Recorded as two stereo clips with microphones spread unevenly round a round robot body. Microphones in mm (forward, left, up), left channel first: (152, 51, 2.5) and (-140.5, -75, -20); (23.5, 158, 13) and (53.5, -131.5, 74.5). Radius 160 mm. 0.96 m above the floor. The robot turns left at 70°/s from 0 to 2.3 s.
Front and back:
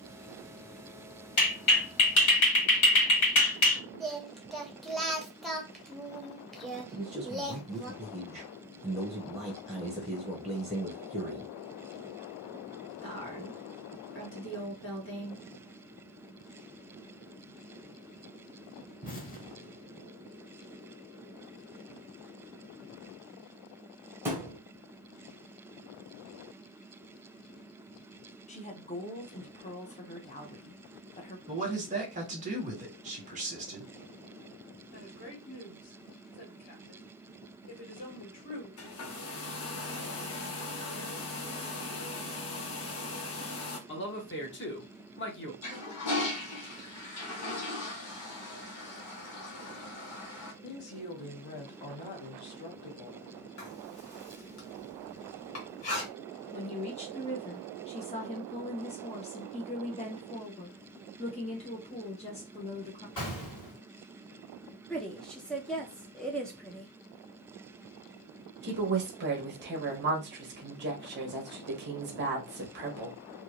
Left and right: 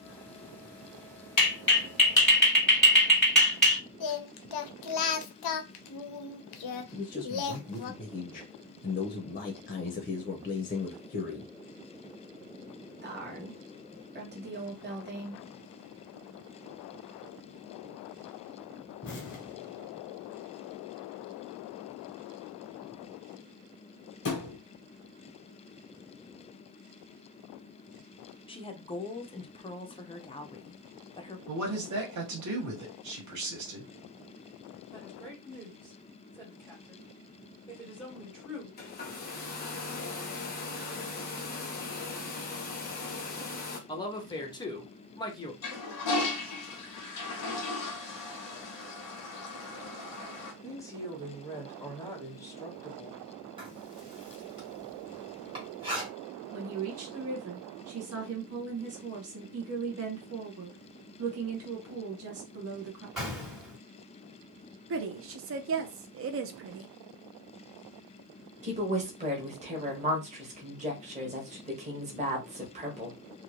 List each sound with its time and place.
1.4 s a clap: 75° left, 2.0 m; by 3.8 s 10° left, 2.0 m
4.0 s singing: 110° left, 0.5 m
6.9 s a man speaking: 120° left, 0.6 m
13.0 s a woman speaking: 25° right, 1.3 m
19.0 s an explosion: 55° left, 0.8 m
24.2 s a thud: 120° left, 0.8 m
28.5 s a woman speaking: 75° left, 0.6 m
31.5 s a man speaking: 100° right, 1.4 m
34.9 s a woman speaking: 10° left, 1.9 m
38.8 s a hair dryer: 35° left, 0.8 m
43.9 s a man speaking: 50° left, 0.9 m
45.6 s a toilet flushing: 65° left, 1.1 m
50.6 s a woman speaking: 20° left, 1.4 m
53.6 s writing: 15° right, 1.4 m
56.5 s a woman speaking: 45° right, 0.9 m
63.2 s an explosion: 10° left, 2 m
64.9 s a woman speaking: 70° right, 0.5 m
68.6 s a woman speaking: 150° right, 0.9 m